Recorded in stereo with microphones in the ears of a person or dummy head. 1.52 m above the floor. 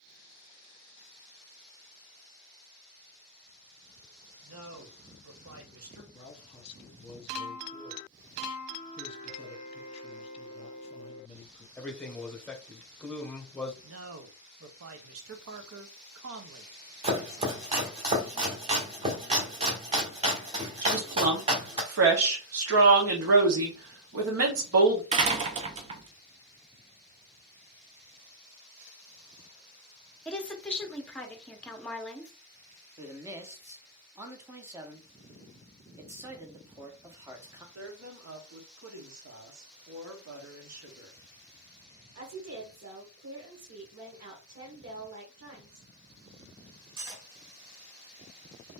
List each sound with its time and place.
4.4 s a man speaking: 85° right, 1.4 m
6.1 s a man speaking: 35° left (ahead or behind), 1.0 m
11.8 s a man speaking: 5° left (ahead or behind), 1.2 m
13.8 s a man speaking: 75° right (ahead or behind), 0.7 m
17.0 s chopping: 35° right (ahead or behind), 0.8 m
20.8 s a woman speaking: 70° right (ahead or behind), 1.3 m
25.1 s a door slam: 35° right (ahead or behind), 0.5 m
30.2 s a woman speaking: 5° left (ahead or behind), 0.9 m
33.0 s a man speaking: 15° right (ahead or behind), 1.0 m
37.8 s a woman speaking: 75° right (ahead or behind), 1.2 m
42.1 s a woman speaking: 75° right (ahead or behind), 1.5 m
47.0 s cutlery clinking: 25° right (ahead or behind), 1.2 m